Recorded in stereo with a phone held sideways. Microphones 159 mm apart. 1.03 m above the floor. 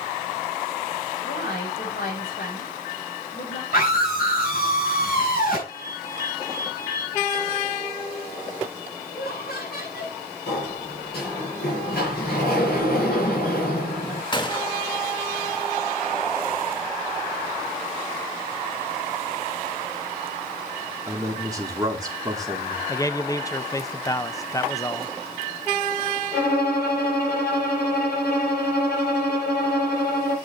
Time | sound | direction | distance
1.2 | a woman speaking | 75° left (ahead or behind) | 5 m
3.7 | a scream | 80° left | 6 m
5.7 | a ringtone | 80° left | 6.5 m
9.1 | laughter | 90° left | 7.5 m
10.5 | a sliding door | 85° left | 6.5 m
14.3 | a gunshot | 30° left (ahead or behind) | 1.1 m
21.1 | a man speaking | 25° right (ahead or behind) | 2.5 m
22.9 | a man speaking | 20° left (ahead or behind) | 0.6 m
26.3 | a violin | 75° left (ahead or behind) | 7.5 m